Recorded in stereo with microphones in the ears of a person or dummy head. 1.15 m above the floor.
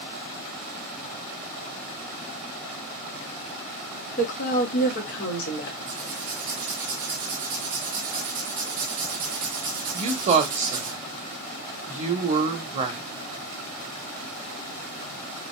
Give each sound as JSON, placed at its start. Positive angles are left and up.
{"t": 4.2, "sound": "a woman speaking", "side_deg": 40, "distance_m": 1.6}
{"t": 5.9, "sound": "writing", "side_deg": -35, "distance_m": 1.3}
{"t": 9.9, "sound": "a woman speaking", "side_deg": -35, "distance_m": 0.8}